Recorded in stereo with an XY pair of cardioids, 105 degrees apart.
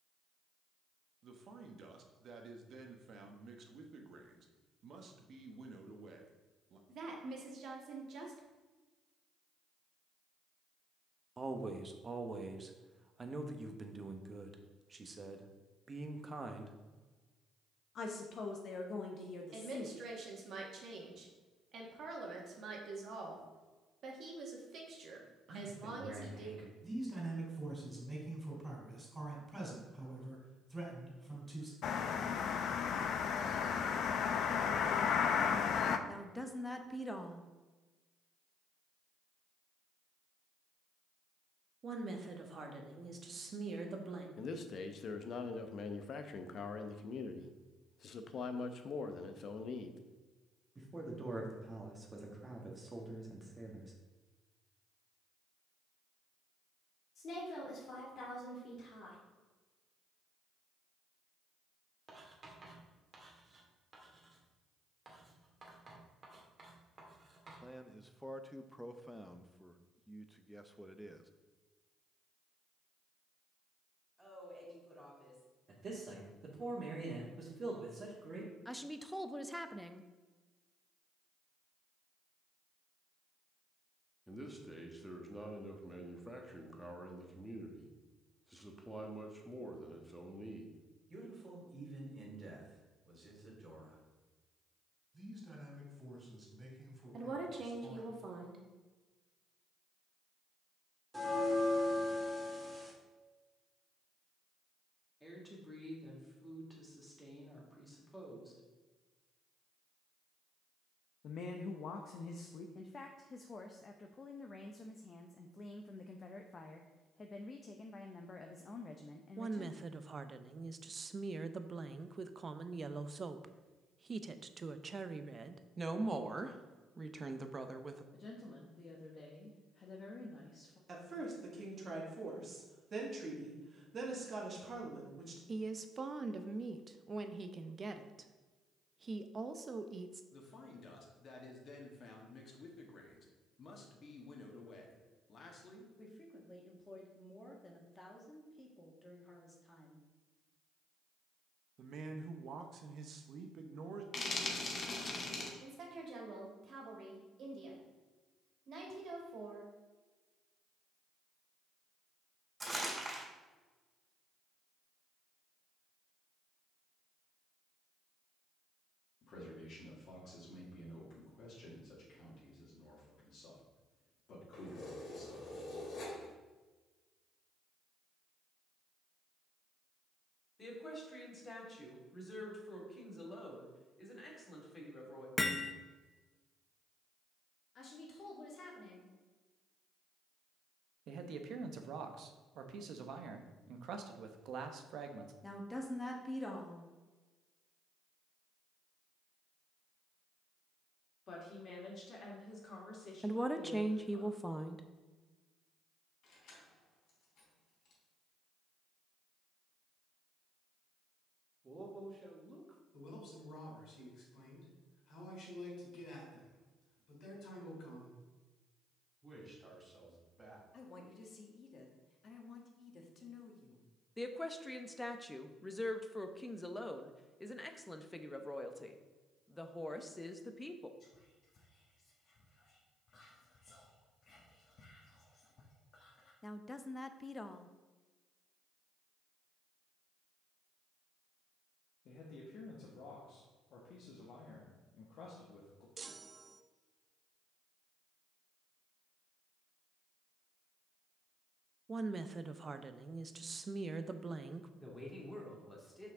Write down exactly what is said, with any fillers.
The fine dust that is then found mixed with the grains must be winnowed away. That, Missus Johnson, just Always, always. I know that you've been doing good, she said, being kind. I suppose they are going to hear the Administrations might change, and parliaments might dissolve, but he was a fixture as long as he did. These dynamic forces making for progress are at present, however, threatened from two sides. Now, doesn't that beat all? One method of hardening is to smear the blank. In this stage, there is not enough manufacturing power in the community to supply much more than its own need. Before the door of the palace was a crowd of soldiers and sailors. Snakeville is five thousand feet high. The plan is far too profound for you to guess what it is. Oh, edgy put office. At this sight, the poor marionette was filled with such great... I should be told what is happening. In this stage, there is not enough manufacturing power in the community to supply much more than its own need. Beautiful even in death was Isadora. These dynamic forces making for... And what a change you will find. Air to breathe and food to sustain are presupposed. The man who walks in his sleep. In fact, his horse, after pulling the reins from his hands and fleeing from the Confederate fire, had been retaken by a member of his own regiment. And One method of hardening is to smear the blank with common yellow soap. Heat it to a cherry red. No more, returned the brother with a... A gentleman the other day had a very nice... At first the king tried force, then treaty, then a Scottish parliament which... He is fond of meat when he can get it. He also eats... The fine dust that is then found mixed with the grains must be winnowed away. Lastly... We frequently employed more than a thousand people during harvest time. The man who walks in his sleep ignores... Inspector General, Cavalry, India. nineteen oh four... Preservation of foxes may be an open question in such counties as Norfolk and Suffolk, but clearly so. The equestrian statue, reserved for kings alone, is an excellent figure of royal... I should be told what is happening. They had the appearance of rocks, or pieces of iron, encrusted with glass fragments. Now doesn't that beat all? But he managed to end his conversation... And what a change he will find. Lobo shall look. The Whelps and robbers, he exclaimed. How I should like to get at them. But their time will come. Wished ourselves back. I want you to see Edith, and I want Edith to know you. The equestrian statue, reserved for kings alone, is an excellent figure of royalty. The horse is the people. Now doesn't that beat all? They had the appearance of rocks, or pieces of iron, encrusted with... One method of hardening is to smear the blank... The waiting world was stiff.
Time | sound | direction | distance
1.2 | a man speaking | 55° right | 1.1 m
6.9 | a woman speaking | 60° right | 1.6 m
11.4 | a man speaking | 30° right | 1.0 m
17.9 | a woman speaking | 60° left | 0.8 m
19.5 | a woman speaking | 60° right | 1.7 m
25.5 | a man speaking | 65° right | 1.3 m
26.8 | a man speaking | 15° right | 3.5 m
31.8 | a bird | 65° left | 0.5 m
36.1 | a woman speaking | 10° left | 0.9 m
41.8 | a woman speaking | 40° right | 1.3 m
44.4 | a man speaking | 55° left | 0.8 m
50.8 | a man speaking | 20° right | 1.3 m
57.1 | a woman speaking | 55° left | 2.5 m
62.1 | writing | 30° right | 1.7 m
67.6 | a man speaking | 5° left | 0.6 m
74.2 | a woman speaking | 15° right | 3 m
75.7 | a man speaking | 40° right | 1.9 m
78.7 | a woman speaking | 5° left | 0.5 m
84.3 | a man speaking | straight ahead | 1.3 m
91.1 | a man speaking | 35° right | 2.5 m
95.1 | a man speaking | 20° right | 3 m
97.1 | a woman speaking | 50° right | 1.6 m
101.1 | a bell | 10° right | 1.5 m
105.2 | a woman speaking | 5° left | 2.5 m
111.2 | a man speaking | 65° left | 0.7 m
112.8 | a woman speaking | 35° left | 0.6 m
119.4 | a woman speaking | 35° right | 0.6 m
125.8 | a woman speaking | 30° right | 0.7 m
128.1 | a woman speaking | 45° left | 1.1 m
130.9 | a woman speaking | 40° right | 1.6 m
135.5 | a woman speaking | 35° right | 0.7 m
140.3 | a man speaking | 50° left | 1.6 m
146.0 | a woman speaking | 25° left | 1.7 m
151.8 | a man speaking | 60° right | 0.8 m
154.1 | frying | 40° left | 1.4 m
155.6 | a woman speaking | 55° right | 2.5 m
162.6 | crumpling | 15° right | 3 m
169.2 | a man speaking | 70° left | 2 m
174.5 | keys jangling | 60° left | 3 m
180.6 | a woman speaking | 30° left | 2.5 m
185.4 | hammering | 15° left | 0.7 m
187.8 | a woman speaking | 55° left | 2 m
191.1 | a man speaking | 65° right | 0.9 m
195.4 | a woman speaking | 15° left | 1.4 m
201.3 | a woman speaking | 50° left | 2 m
203.2 | a woman speaking | straight ahead | 0.6 m
206.2 | keys jangling | 70° left | 3.5 m
211.6 | a man speaking | 30° right | 2 m
212.9 | a man speaking | 70° left | 3 m
219.2 | a man speaking | 20° right | 3 m
220.7 | a woman speaking | 50° left | 1.4 m
224.2 | a woman speaking | 15° left | 0.7 m
231.0 | whispering | 50° left | 1.3 m
236.4 | a woman speaking | 25° left | 0.6 m
242.1 | a man speaking | 70° left | 1.2 m
246.0 | a chime | 30° right | 0.5 m
251.9 | a woman speaking | 30° right | 0.6 m
254.8 | a man speaking | 5° left | 2.5 m